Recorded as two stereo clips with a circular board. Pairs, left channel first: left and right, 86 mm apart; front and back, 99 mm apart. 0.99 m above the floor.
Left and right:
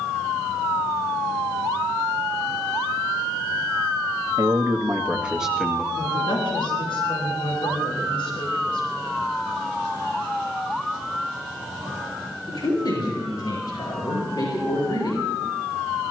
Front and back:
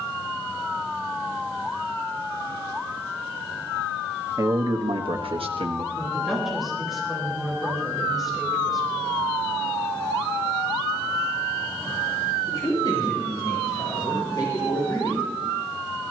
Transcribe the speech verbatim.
I ordered my breakfast and... Well, the doctor speaks quite more abruptly than the stage whisperer. The train didn't contain Tao. They could order you.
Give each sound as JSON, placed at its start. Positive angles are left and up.
{"t": 4.4, "sound": "a man speaking", "azimuth_deg": -130, "distance_m": 1.2}
{"t": 6.0, "sound": "a woman speaking", "azimuth_deg": 90, "distance_m": 9.5}
{"t": 12.5, "sound": "a man speaking", "azimuth_deg": 50, "distance_m": 7.5}